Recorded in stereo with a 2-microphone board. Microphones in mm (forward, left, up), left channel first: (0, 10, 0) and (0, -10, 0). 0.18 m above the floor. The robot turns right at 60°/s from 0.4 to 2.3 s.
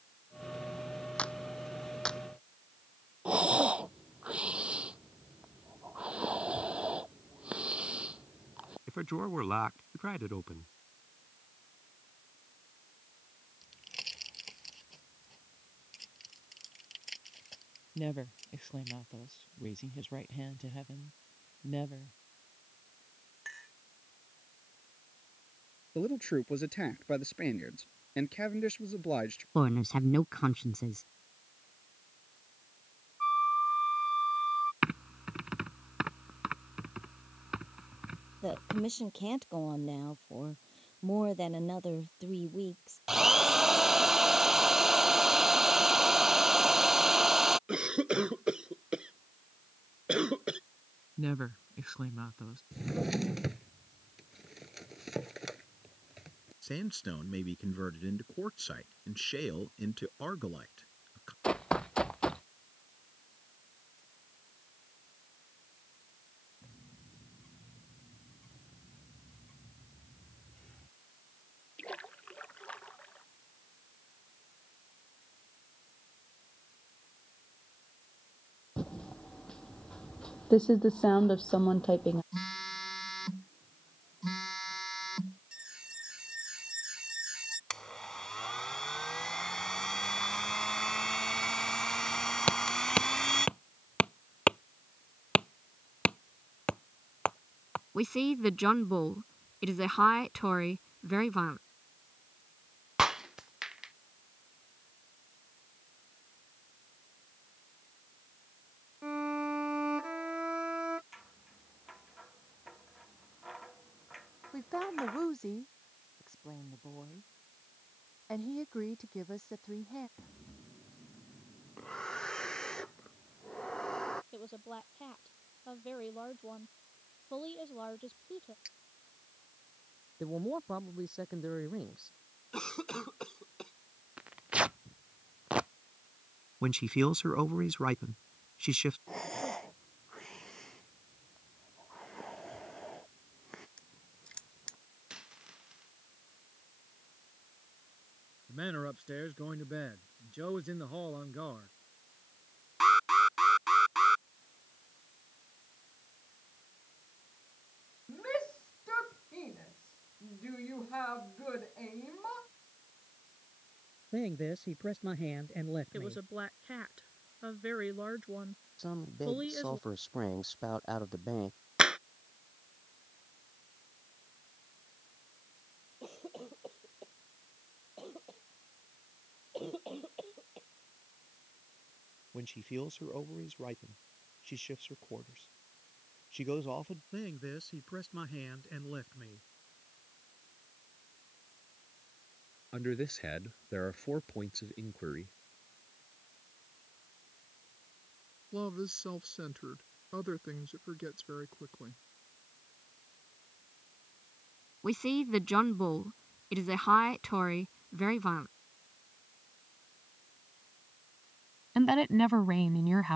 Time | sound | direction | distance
1.2 | a clap | 80° left | ?
3.2 | breathing | 80° right | ?
8.9 | a man speaking | 30° right (ahead or behind) | ?
13.6 | a pop | centre (ahead or behind) | ?
17.9 | a woman speaking | 25° left (ahead or behind) | ?
23.4 | a clink | 5° right (ahead or behind) | ?
25.9 | a man speaking | 60° left (ahead or behind) | ?
29.6 | a woman speaking | 25° left (ahead or behind) | ?
33.2 | a flute | 35° left (ahead or behind) | ?
34.8 | typing on a keyboard | 35° right (ahead or behind) | ?
38.4 | a woman speaking | 10° left (ahead or behind) | ?
43.1 | a drill | 25° right (ahead or behind) | ?
47.7 | a cough | 55° right (ahead or behind) | ?
51.2 | a woman speaking | 35° right (ahead or behind) | ?
52.7 | a drawer | 15° right (ahead or behind) | ?
56.6 | a man speaking | 5° left (ahead or behind) | ?
61.4 | running footsteps | 55° left (ahead or behind) | ?
66.6 | a bird | 65° left (ahead or behind) | ?
71.8 | a splash | 80° left | ?
78.8 | typing on a keyboard | 55° left (ahead or behind) | ?
82.3 | a phone buzzing | 15° left (ahead or behind) | ?
85.5 | an alarm | 45° right (ahead or behind) | ?
87.7 | a blender | 30° left (ahead or behind) | ?
92.5 | hammering | 75° left (ahead or behind) | ?
98.0 | a woman speaking | centre (ahead or behind) | ?
103.0 | breaking glass | 25° right (ahead or behind) | ?
109.0 | a violin | 65° right (ahead or behind) | ?
111.1 | scissors | 5° right (ahead or behind) | ?
114.5 | a woman speaking | 30° left (ahead or behind) | ?
120.2 | breathing | 35° left (ahead or behind) | ?
124.3 | a woman speaking | 60° left (ahead or behind) | ?
128.7 | a clink | 65° right (ahead or behind) | ?
130.2 | a man speaking | 35° right (ahead or behind) | ?
132.5 | a cough | 40° left (ahead or behind) | ?
134.2 | tearing paper | 80° right | ?
136.6 | a man speaking | 40° right (ahead or behind) | ?
139.1 | breathing | 30° left (ahead or behind) | ?
143.8 | crushing | 65° left (ahead or behind) | ?
145.1 | a dropped coin | 40° right (ahead or behind) | ?
148.5 | a man speaking | 40° right (ahead or behind) | ?
152.8 | an alarm | centre (ahead or behind) | ?
158.1 | a shout | 60° left (ahead or behind) | ?
164.1 | a man speaking | 15° right (ahead or behind) | ?
165.9 | a woman speaking | 60° right (ahead or behind) | ?
168.8 | a man speaking | 5° left (ahead or behind) | ?
171.8 | a clap | 40° right (ahead or behind) | ?
176.0 | a cough | 5° right (ahead or behind) | ?
182.3 | a man speaking | 5° left (ahead or behind) | ?
187.1 | a man speaking | 15° left (ahead or behind) | ?
192.7 | a man speaking | 30° left (ahead or behind) | ?
198.5 | a woman speaking | 40° right (ahead or behind) | ?
204.8 | a woman speaking | 10° left (ahead or behind) | ?
211.8 | a woman speaking | 15° right (ahead or behind) | ?